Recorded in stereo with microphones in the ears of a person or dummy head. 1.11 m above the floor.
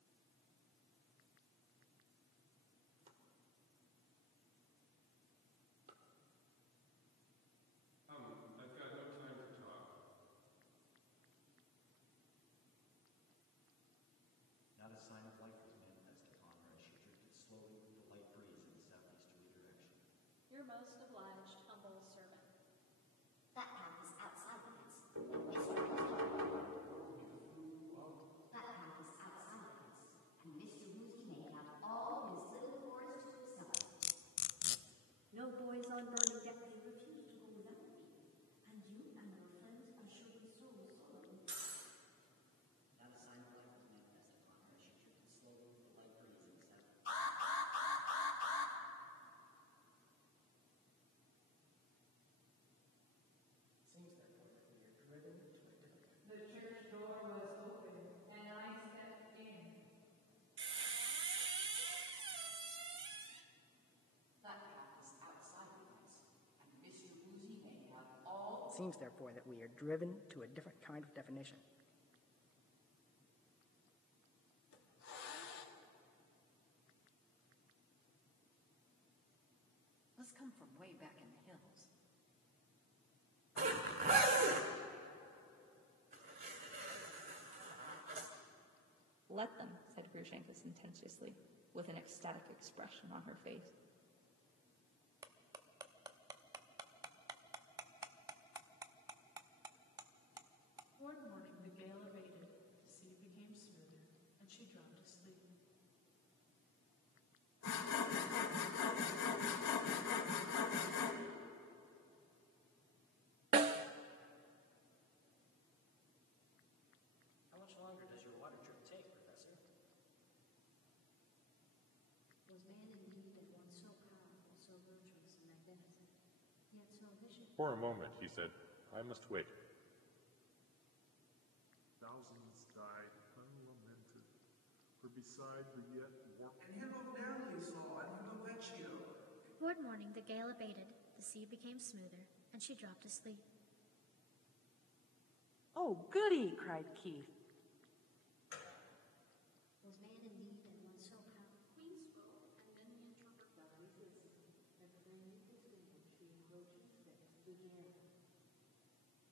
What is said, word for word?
Um, I've got no time to talk. Not a sign of life was manifest upon her as she drifted slowly with the light breeze in the southeasterly direction. Your most obliged, humble servant. That path is outside the fence. That path is outside the fence, and Mister Woozy may have all his little boys to himself. No boys on burning deck, they refuse to go without me, and you and your friends are surely so sorry. Not a sign of life was manifest upon her as she drifted slowly with the light breeze in the south. Seems that point we are driven to a deck. The church door was open, and I stepped in. That path is outside of us, and Mister Woozy may have all... It seems, therefore, that we are driven to a different kind of definition. Must come from way back in the hills. Let them, said Grushenka sententiously, with an ecstatic expression on her face. Toward morning, the gale abated, the sea became smoother, and she dropped asleep. How much longer does your water trip take, Professor? Was man indeed at once so powerful, so virtuous and magnificent, yet so vicious? For a moment, he said, I must wait. Thousands died unlamented, for beside the yet warped... And him of Nerli saw, and him of Vecchio. Toward morning, the gale abated, the sea became smoother, and she dropped asleep. Oh, goody, cried Keith. Was man indeed and once so powerful? Queen spoke, and then the interpreter resisted. That the magnificent image she encroached into the air.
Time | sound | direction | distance
3.1 | chopping | 40° right (ahead or behind) | 1.9 m
8.1 | a man speaking | 40° right (ahead or behind) | 9.5 m
14.8 | a man speaking | 55° left (ahead or behind) | 5 m
20.5 | a woman speaking | 25° right (ahead or behind) | 3 m
23.6 | a woman speaking | 25° left (ahead or behind) | 6 m
25.1 | knocking | 85° right | 3.5 m
26.8 | a man speaking | 30° right (ahead or behind) | 6.5 m
28.5 | a woman speaking | 45° left (ahead or behind) | 6.5 m
33.7 | cutlery clinking | 65° left (ahead or behind) | 0.5 m
35.3 | a woman speaking | 45° right (ahead or behind) | 1.6 m
36.6 | a woman speaking | 15° right (ahead or behind) | 8.5 m
41.5 | breaking glass | 30° right (ahead or behind) | 6 m
43.0 | a man speaking | 40° right (ahead or behind) | 7 m
47.1 | an alarm | 40° left (ahead or behind) | 3.5 m
53.9 | a man speaking | 20° right (ahead or behind) | 6.5 m
56.2 | a woman speaking | 20° right (ahead or behind) | 9.5 m
60.6 | a squeak | 30° right (ahead or behind) | 1.3 m
64.4 | a woman speaking | 20° right (ahead or behind) | 8 m
68.7 | a man speaking | 5° left (ahead or behind) | 0.6 m
74.7 | a hiss | 65° left (ahead or behind) | 1.6 m
80.2 | a woman speaking | 5° right (ahead or behind) | 1.9 m
83.6 | a zipper | 45° right (ahead or behind) | 1.8 m
89.3 | a woman speaking | 25° right (ahead or behind) | 0.9 m
95.2 | cutlery clinking | 20° right (ahead or behind) | 0.8 m
101.0 | a woman speaking | 35° left (ahead or behind) | 5.5 m
107.6 | sawing | 75° left (ahead or behind) | 2.5 m
113.5 | a snare drum | 30° right (ahead or behind) | 0.6 m
117.5 | a man speaking | 75° left (ahead or behind) | 3.5 m
122.5 | a woman speaking | 70° left (ahead or behind) | 3 m
127.6 | a man speaking | 20° right (ahead or behind) | 0.7 m
132.0 | a man speaking | 75° right (ahead or behind) | 0.7 m
136.6 | a woman speaking | 80° right | 5 m
139.6 | a woman speaking | 45° right (ahead or behind) | 0.6 m
145.8 | a woman speaking | centre (ahead or behind) | 0.5 m
148.5 | a gunshot | 70° left (ahead or behind) | 3.5 m
149.8 | a woman speaking | 50° left (ahead or behind) | 3.5 m
151.6 | a woman speaking | 50° right (ahead or behind) | 3.5 m
153.6 | a woman speaking | 25° right (ahead or behind) | 3 m